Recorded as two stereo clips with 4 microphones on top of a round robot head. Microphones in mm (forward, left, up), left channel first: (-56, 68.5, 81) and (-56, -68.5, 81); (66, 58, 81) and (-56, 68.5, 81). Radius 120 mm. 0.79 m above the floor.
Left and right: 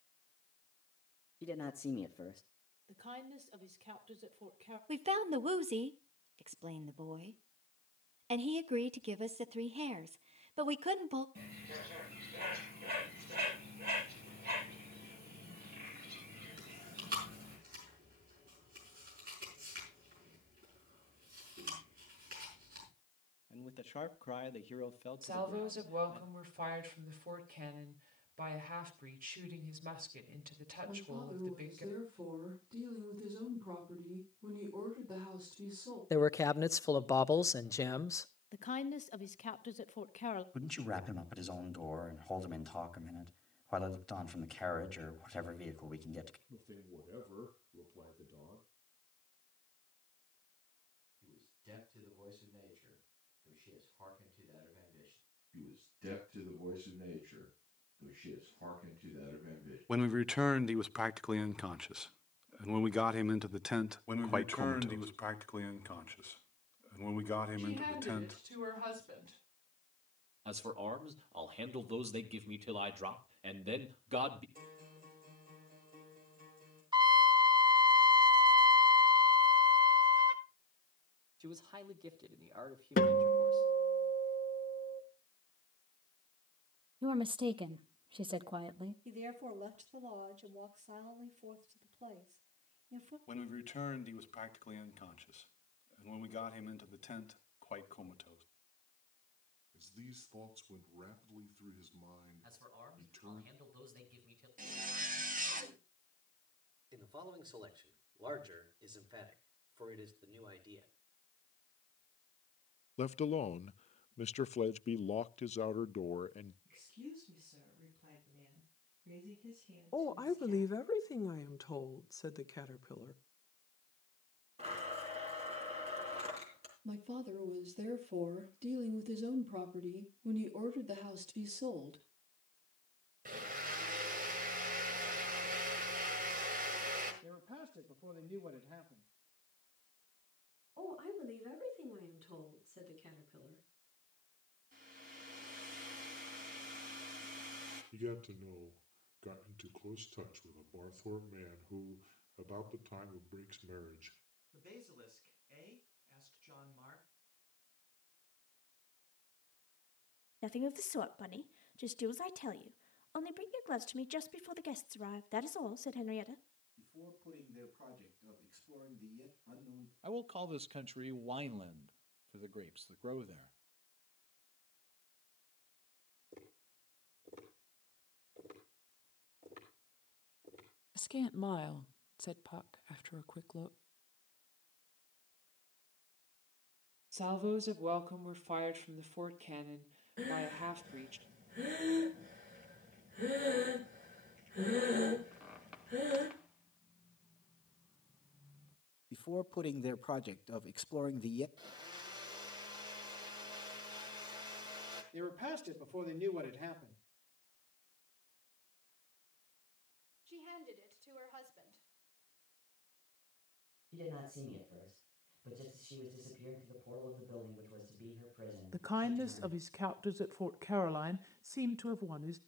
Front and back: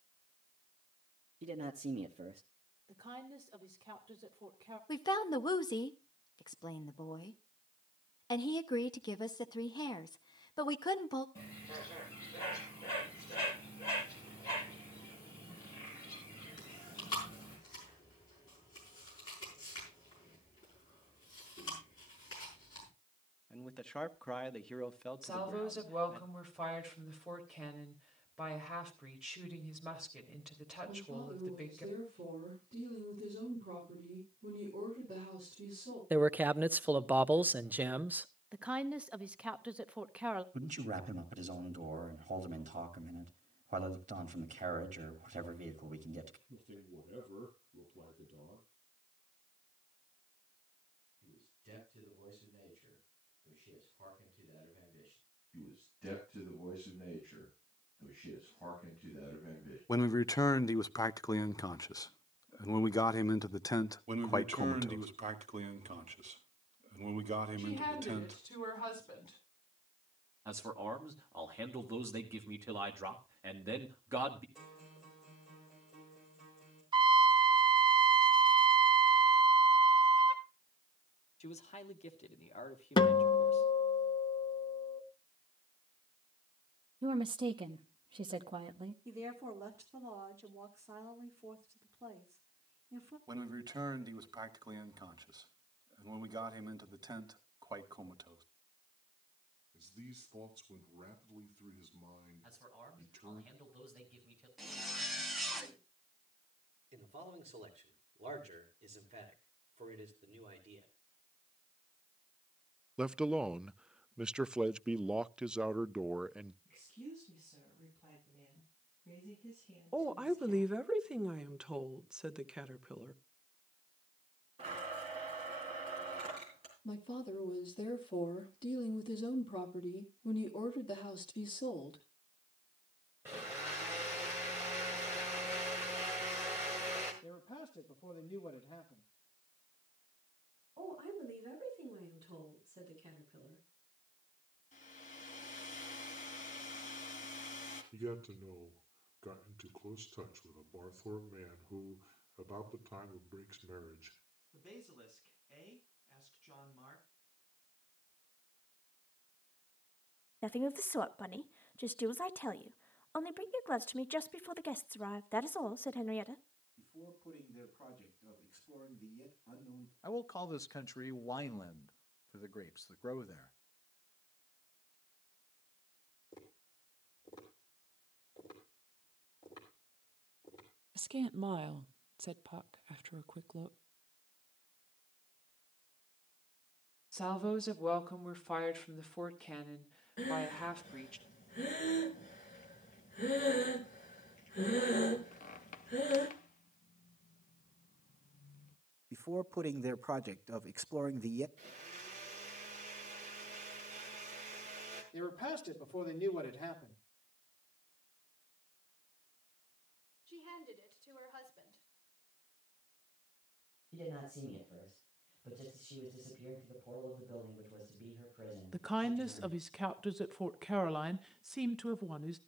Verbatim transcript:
He did not see me at first. The kindness of his captors at Fort Carroll. We found the Woozy, explained the boy. And he agreed to give us the three hares, but we couldn't pull... And with a sharp cry, the hero fell to Salvos the ground. Of welcome were fired from the fort cannon by a half-breed shooting his musket into the touch hole of the big... therefore dealing with his own property when he ordered the house to be sold. There were cabinets full of baubles and gems. The kindness of his captors at Fort Carroll. Wouldn't you wrap him up at his own door and hold him in talk a minute, while I looked on from the carriage or whatever vehicle we can get to... Nothing whatever, replied the dog. He was deaf to the voice of nature, though she has hearkened to that of ambition. He was deaf to the voice of nature, though she has hearkened to that of ambition. When we returned, he was practically unconscious. And when we got him into the tent, when we quite returned, comatose. He was practically unconscious. And when we got him she into the tent... It to her husband. As for arms, I'll handle those they give me till I drop, and then God be... She was highly gifted in the art of human intercourse. You are mistaken, she said quietly. He therefore left the lodge and walked silently forth to the place. When we returned, he was practically unconscious. And when we got him into the tent, quite comatose. As these thoughts went rapidly through his mind... As for arms, I'll handle those they give me till... In the following selection, larger is emphatic, for it is the new idea. Left alone, Mister Fledgeby locked his outer door and... Excuse me, sir, replied the man, raising his hand... Oh, I believe everything I am told, said the caterpillar. My father was therefore dealing with his own property when he ordered the house to be sold. They were past it before they knew what had happened. Oh, I believe everything I am told, said the caterpillar. He got to know, got into close touch with a Barthorpe man who, about the time of Brake's marriage... The basilisk, eh? Asked John Mark. Nothing of the sort, Bunny. Just do as I tell you. Only bring your gloves to me just before the guests arrive. That is all, said Henrietta. Before putting their project of exploring the yet unknown... I will call this country Wineland, for the grapes that grow there. A scant mile, said Puck after a quick look. Salvos of welcome were fired from the fort cannon by a half-breed. Before putting their project of exploring the yet... They were past it before they knew what had happened. She handed it to her husband. He did not see me at first. But just as she was disappearing through the portal of the building which was to be her prison... The kindness of his captors at Fort Caroline seemed to have won his...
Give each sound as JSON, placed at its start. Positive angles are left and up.
{"t": 1.4, "sound": "a man speaking", "azimuth_deg": 165, "distance_m": 1.3}
{"t": 2.9, "sound": "a woman speaking", "azimuth_deg": -125, "distance_m": 2.5}
{"t": 4.9, "sound": "a woman speaking", "azimuth_deg": -55, "distance_m": 0.9}
{"t": 11.3, "sound": "a bird", "azimuth_deg": -75, "distance_m": 6.5}
{"t": 16.6, "sound": "chewing", "azimuth_deg": -65, "distance_m": 6.0}
{"t": 23.5, "sound": "a man speaking", "azimuth_deg": 80, "distance_m": 1.2}
{"t": 25.2, "sound": "a woman speaking", "azimuth_deg": -100, "distance_m": 3.5}
{"t": 30.9, "sound": "a woman speaking", "azimuth_deg": -145, "distance_m": 8.5}
{"t": 36.1, "sound": "a man speaking", "azimuth_deg": 120, "distance_m": 0.7}
{"t": 38.5, "sound": "a woman speaking", "azimuth_deg": 95, "distance_m": 1.2}
{"t": 40.5, "sound": "a man speaking", "azimuth_deg": 180, "distance_m": 3.0}
{"t": 46.5, "sound": "a man speaking", "azimuth_deg": -155, "distance_m": 9.5}
{"t": 51.2, "sound": "a man speaking", "azimuth_deg": -150, "distance_m": 8.5}
{"t": 55.5, "sound": "a man speaking", "azimuth_deg": -90, "distance_m": 6.5}
{"t": 59.9, "sound": "a man speaking", "azimuth_deg": -10, "distance_m": 0.6}
{"t": 64.1, "sound": "a man speaking", "azimuth_deg": 165, "distance_m": 2.0}
{"t": 67.6, "sound": "a woman speaking", "azimuth_deg": -65, "distance_m": 8.0}
{"t": 70.5, "sound": "a man speaking", "azimuth_deg": -120, "distance_m": 2.0}
{"t": 74.5, "sound": "a guitar", "azimuth_deg": -95, "distance_m": 5.5}
{"t": 76.9, "sound": "a trumpet", "azimuth_deg": -140, "distance_m": 1.5}
{"t": 81.4, "sound": "a man speaking", "azimuth_deg": -30, "distance_m": 1.5}
{"t": 83.0, "sound": "a guitar", "azimuth_deg": 45, "distance_m": 0.7}
{"t": 87.0, "sound": "a woman speaking", "azimuth_deg": -140, "distance_m": 1.2}
{"t": 89.0, "sound": "a woman speaking", "azimuth_deg": -115, "distance_m": 3.0}
{"t": 93.3, "sound": "a man speaking", "azimuth_deg": 120, "distance_m": 1.7}
{"t": 99.7, "sound": "a man speaking", "azimuth_deg": -130, "distance_m": 2.5}
{"t": 102.4, "sound": "a man speaking", "azimuth_deg": -100, "distance_m": 5.5}
{"t": 104.6, "sound": "a zipper", "azimuth_deg": -95, "distance_m": 1.4}
{"t": 106.9, "sound": "a man speaking", "azimuth_deg": -145, "distance_m": 3.5}
{"t": 113.0, "sound": "a man speaking", "azimuth_deg": 95, "distance_m": 0.5}
{"t": 116.7, "sound": "a woman speaking", "azimuth_deg": -90, "distance_m": 7.5}
{"t": 119.9, "sound": "a woman speaking", "azimuth_deg": 100, "distance_m": 0.9}
{"t": 124.6, "sound": "a blender", "azimuth_deg": -130, "distance_m": 4.0}
{"t": 126.8, "sound": "a woman speaking", "azimuth_deg": -50, "distance_m": 2.0}
{"t": 133.2, "sound": "a blender", "azimuth_deg": -110, "distance_m": 2.0}
{"t": 137.2, "sound": "a man speaking", "azimuth_deg": -50, "distance_m": 1.5}
{"t": 140.8, "sound": "a woman speaking", "azimuth_deg": -125, "distance_m": 8.5}
{"t": 144.7, "sound": "a hair dryer", "azimuth_deg": -50, "distance_m": 1.8}
{"t": 147.9, "sound": "a man speaking", "azimuth_deg": -115, "distance_m": 1.9}
{"t": 154.5, "sound": "a man speaking", "azimuth_deg": -100, "distance_m": 8.5}
{"t": 160.4, "sound": "a woman speaking", "azimuth_deg": 70, "distance_m": 0.8}
{"t": 166.8, "sound": "a man speaking", "azimuth_deg": -80, "distance_m": 7.5}
{"t": 170.0, "sound": "a man speaking", "azimuth_deg": -60, "distance_m": 0.7}
{"t": 176.3, "sound": "tapping", "azimuth_deg": -65, "distance_m": 3.5}
{"t": 180.9, "sound": "a woman speaking", "azimuth_deg": 140, "distance_m": 0.6}
{"t": 187.1, "sound": "a woman speaking", "azimuth_deg": -85, "distance_m": 1.5}
{"t": 190.2, "sound": "breathing", "azimuth_deg": -40, "distance_m": 0.9}
{"t": 195.3, "sound": "a squeak", "azimuth_deg": -5, "distance_m": 0.7}
{"t": 199.1, "sound": "a man speaking", "azimuth_deg": 115, "distance_m": 0.7}
{"t": 201.6, "sound": "a blender", "azimuth_deg": -145, "distance_m": 2.5}
{"t": 205.1, "sound": "a man speaking", "azimuth_deg": -55, "distance_m": 3.0}
{"t": 210.3, "sound": "a woman speaking", "azimuth_deg": -125, "distance_m": 3.5}
{"t": 213.9, "sound": "a man speaking", "azimuth_deg": -100, "distance_m": 5.0}
{"t": 218.7, "sound": "a woman speaking", "azimuth_deg": -105, "distance_m": 0.9}